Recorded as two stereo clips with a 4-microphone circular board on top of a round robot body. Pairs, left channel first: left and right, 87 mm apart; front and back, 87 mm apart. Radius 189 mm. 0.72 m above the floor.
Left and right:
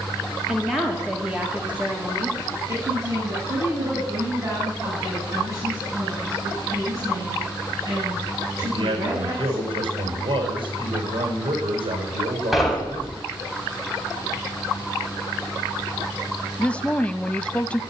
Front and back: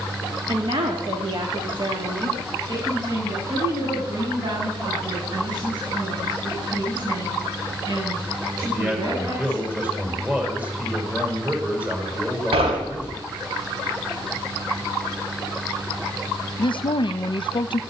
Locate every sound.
0.5 s a woman speaking: straight behind, 2.5 m; by 2.4 s 160° right, 3 m
2.7 s a woman speaking: 145° right, 8 m
8.6 s a man speaking: 105° right, 6 m
12.5 s knocking: straight behind, 4.5 m
16.6 s a woman speaking: 15° left, 0.7 m